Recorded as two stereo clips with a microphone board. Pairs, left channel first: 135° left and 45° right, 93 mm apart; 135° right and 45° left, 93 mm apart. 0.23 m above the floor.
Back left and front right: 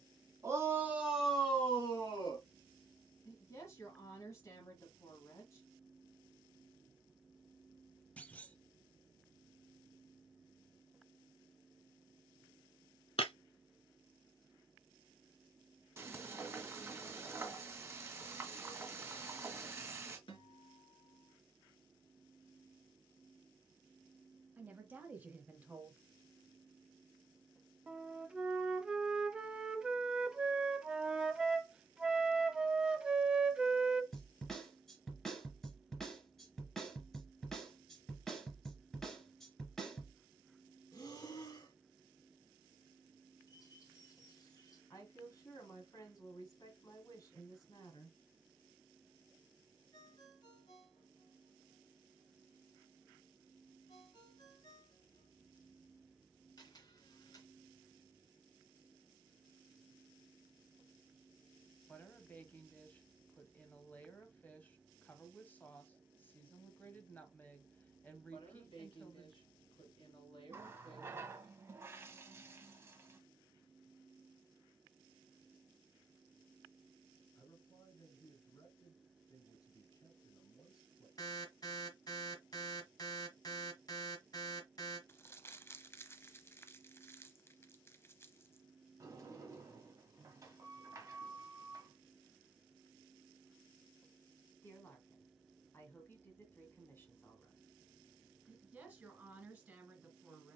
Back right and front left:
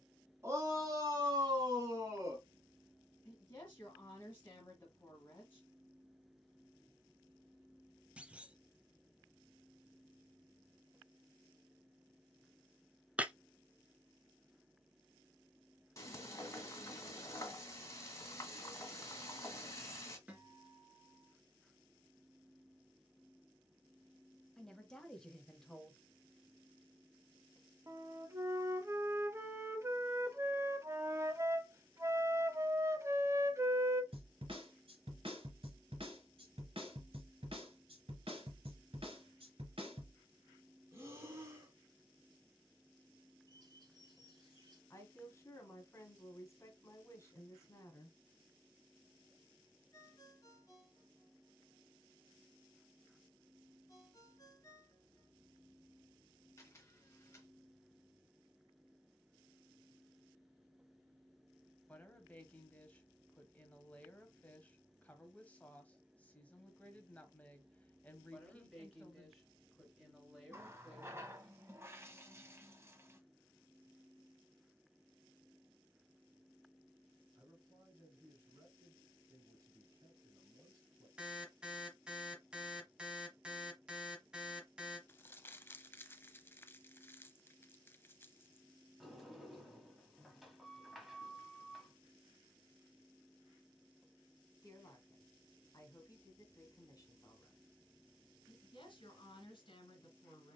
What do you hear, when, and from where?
0.4 s a shout: 5° right, 1.7 m; by 2.4 s 90° left, 2 m
3.2 s a woman speaking: 170° left, 1.4 m
8.2 s a clunk: 95° left, 0.6 m
13.2 s breaking glass: 120° left, 0.5 m
16.0 s frying: 95° right, 2 m
20.3 s a guitar: 120° left, 1.9 m
24.6 s a woman speaking: 65° right, 0.9 m
27.9 s a flute: 30° left, 0.6 m
34.1 s a snare drum: 50° left, 1.8 m
40.9 s breathing: 100° left, 2.5 m
43.5 s a bird: 90° left, 3 m
44.9 s a woman speaking: 170° left, 2 m
49.9 s a ringtone: 175° left, 1.8 m
56.6 s a camera shutter: 165° left, 2 m
61.9 s a woman speaking: 175° left, 1.2 m
68.3 s a woman speaking: 135° left, 2.5 m
70.5 s a running tap: straight ahead, 1.0 m
77.3 s a man speaking: 95° left, 3 m
81.2 s an alarm: 120° left, 1.4 m
85.1 s crumpling: 175° left, 0.5 m
89.0 s a sliding door: 40° right, 1.3 m
94.6 s a woman speaking: 170° right, 1.8 m
98.5 s a woman speaking: 115° right, 2.0 m